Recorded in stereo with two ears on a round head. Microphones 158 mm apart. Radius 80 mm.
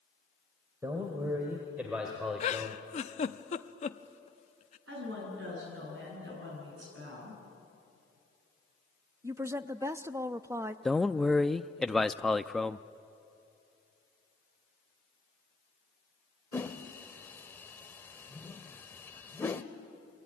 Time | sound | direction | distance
0.8 | a man speaking | 15° right (ahead or behind) | 2.5 m
2.4 | a giggle | 40° left (ahead or behind) | 0.8 m
4.9 | a woman speaking | 65° right (ahead or behind) | 9 m
9.2 | a woman speaking | 15° right (ahead or behind) | 0.6 m
10.8 | a man speaking | centre (ahead or behind) | 0.5 m
16.5 | a whoosh | 10° left (ahead or behind) | 0.9 m